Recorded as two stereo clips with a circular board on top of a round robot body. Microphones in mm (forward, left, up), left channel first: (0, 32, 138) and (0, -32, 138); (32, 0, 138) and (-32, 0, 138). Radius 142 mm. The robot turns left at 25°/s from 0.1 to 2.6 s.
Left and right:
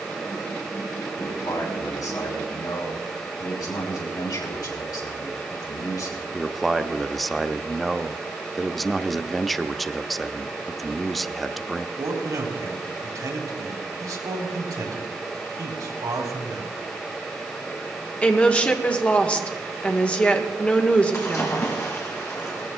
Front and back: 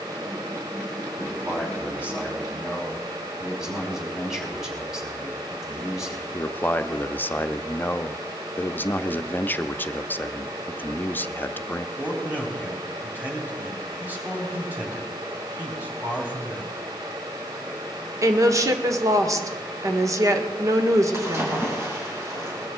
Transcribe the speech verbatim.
Replied with a decided no. It was not his adventure which had upset him, but the news. He replied with a decided no. That it was not his adventure which had upset him, but the news he had to bring. Poor Pinocchio pretended to be peaceful and contented. He was far from that. A mill ship is lost, and as yet no news of him.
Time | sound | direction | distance
1.2 | a man speaking | 135° left | 4.5 m
6.3 | a man speaking | straight ahead | 0.8 m
12.0 | a man speaking | 120° right | 4 m
18.2 | a woman speaking | 155° left | 1.8 m
21.1 | a splash | 135° left | 3 m